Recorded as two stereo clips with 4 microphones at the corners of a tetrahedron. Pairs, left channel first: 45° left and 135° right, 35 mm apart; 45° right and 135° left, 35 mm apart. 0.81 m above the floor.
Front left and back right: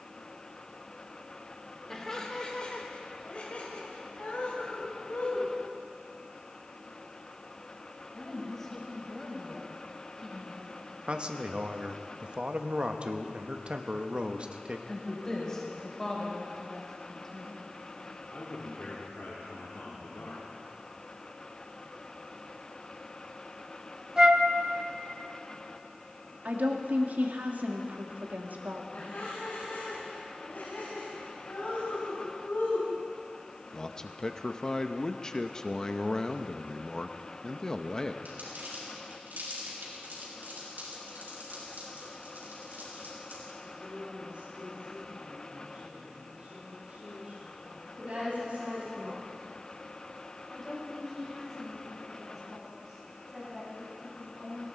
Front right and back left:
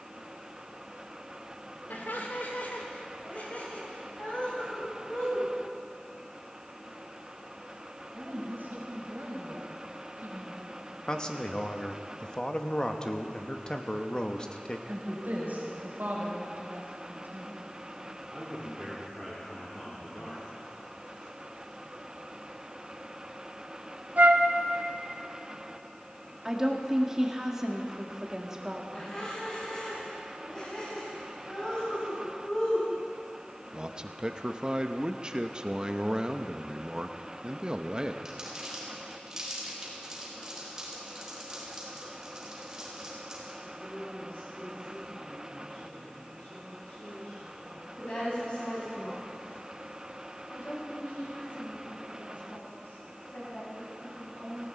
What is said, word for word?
Constantly, however, the thought of Naratu and her temper arose to take... And with this, the father left to continue. I wouldn't dare to try to come upon the dark. I don't think he has any proof against Baldur. Lots of petrified wood chips lying around, I remarked, and they'll last. That is beside the point. I don't think he has anything against Baldur, said that he is thinking only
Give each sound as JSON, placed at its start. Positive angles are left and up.
{"t": 1.9, "sound": "laughter", "azimuth_deg": -30, "distance_m": 2.0}
{"t": 8.1, "sound": "a woman speaking", "azimuth_deg": 120, "distance_m": 4.0}
{"t": 11.1, "sound": "a man speaking", "azimuth_deg": -95, "distance_m": 0.9}
{"t": 14.9, "sound": "a woman speaking", "azimuth_deg": 115, "distance_m": 4.0}
{"t": 18.3, "sound": "a man speaking", "azimuth_deg": 30, "distance_m": 2.5}
{"t": 24.2, "sound": "a flute", "azimuth_deg": 160, "distance_m": 0.9}
{"t": 26.4, "sound": "a woman speaking", "azimuth_deg": -150, "distance_m": 1.7}
{"t": 28.9, "sound": "laughter", "azimuth_deg": 25, "distance_m": 6.5}
{"t": 33.7, "sound": "a man speaking", "azimuth_deg": 100, "distance_m": 0.7}
{"t": 38.2, "sound": "crumpling", "azimuth_deg": -150, "distance_m": 4.5}
{"t": 43.6, "sound": "a woman speaking", "azimuth_deg": -80, "distance_m": 7.5}
{"t": 48.0, "sound": "a woman speaking", "azimuth_deg": -90, "distance_m": 6.5}
{"t": 50.5, "sound": "a woman speaking", "azimuth_deg": -40, "distance_m": 6.5}